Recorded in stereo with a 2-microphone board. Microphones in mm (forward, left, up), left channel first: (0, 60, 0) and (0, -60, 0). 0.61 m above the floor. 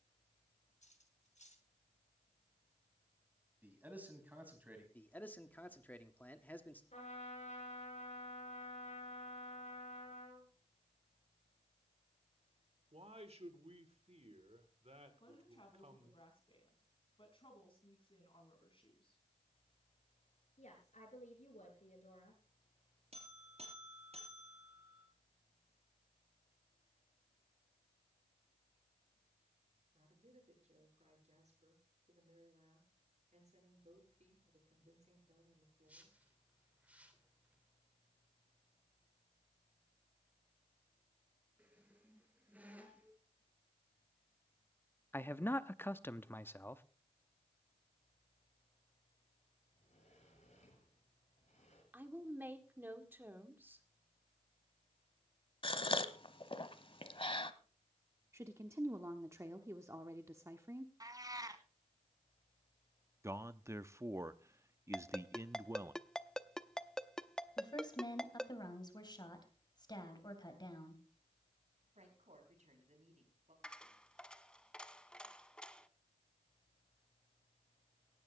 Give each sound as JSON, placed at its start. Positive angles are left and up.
{"t": 0.8, "sound": "cutlery clinking", "side_deg": 80, "distance_m": 2.5}
{"t": 3.6, "sound": "a man speaking", "side_deg": -15, "distance_m": 4.0}
{"t": 5.0, "sound": "a man speaking", "side_deg": 15, "distance_m": 1.1}
{"t": 6.9, "sound": "a trumpet", "side_deg": 70, "distance_m": 8.5}
{"t": 12.9, "sound": "a man speaking", "side_deg": -60, "distance_m": 2.0}
{"t": 15.2, "sound": "a woman speaking", "side_deg": 45, "distance_m": 4.5}
{"t": 20.6, "sound": "a woman speaking", "side_deg": 75, "distance_m": 8.5}
{"t": 23.1, "sound": "a buzzer", "side_deg": -60, "distance_m": 4.0}
{"t": 29.9, "sound": "a woman speaking", "side_deg": -70, "distance_m": 9.0}
{"t": 35.8, "sound": "a whoosh", "side_deg": -10, "distance_m": 2.5}
{"t": 41.6, "sound": "a squeak", "side_deg": -15, "distance_m": 2.0}
{"t": 45.1, "sound": "a man speaking", "side_deg": 20, "distance_m": 0.6}
{"t": 49.7, "sound": "a sliding door", "side_deg": 80, "distance_m": 9.0}
{"t": 51.9, "sound": "a woman speaking", "side_deg": -15, "distance_m": 1.8}
{"t": 55.6, "sound": "a gasp", "side_deg": 45, "distance_m": 0.9}
{"t": 58.3, "sound": "a woman speaking", "side_deg": -25, "distance_m": 1.0}
{"t": 61.0, "sound": "a cat meowing", "side_deg": -30, "distance_m": 1.0}
{"t": 63.2, "sound": "a man speaking", "side_deg": -25, "distance_m": 0.6}
{"t": 64.9, "sound": "a ringtone", "side_deg": 5, "distance_m": 0.6}
{"t": 67.6, "sound": "a woman speaking", "side_deg": 35, "distance_m": 3.0}
{"t": 72.0, "sound": "a woman speaking", "side_deg": -80, "distance_m": 5.5}
{"t": 73.6, "sound": "a dropped coin", "side_deg": 10, "distance_m": 0.7}